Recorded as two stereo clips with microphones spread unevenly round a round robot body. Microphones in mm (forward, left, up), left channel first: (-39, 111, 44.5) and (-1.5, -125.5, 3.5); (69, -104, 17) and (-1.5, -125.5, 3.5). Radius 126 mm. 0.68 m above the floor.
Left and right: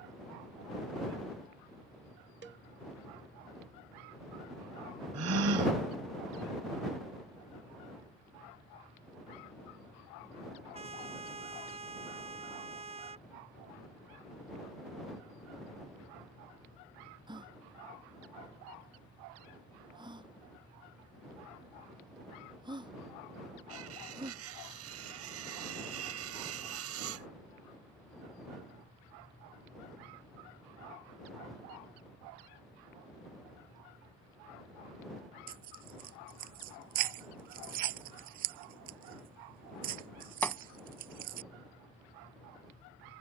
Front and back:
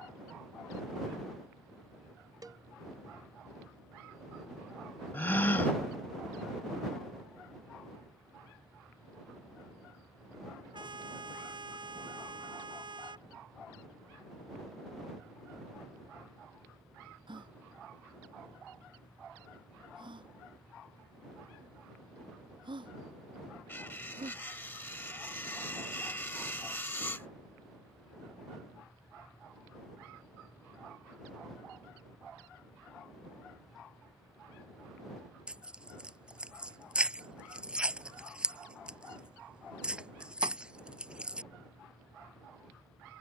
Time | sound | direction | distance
2.4 | a cowbell | 125° right | ?
5.1 | a gasp | 40° right | ?
10.7 | a trumpet | 150° right | ?
17.3 | a gasp | 155° right | ?
23.7 | cutlery clinking | 45° right | ?
35.5 | tearing paper | 85° right | ?
40.4 | hammering | straight behind | ?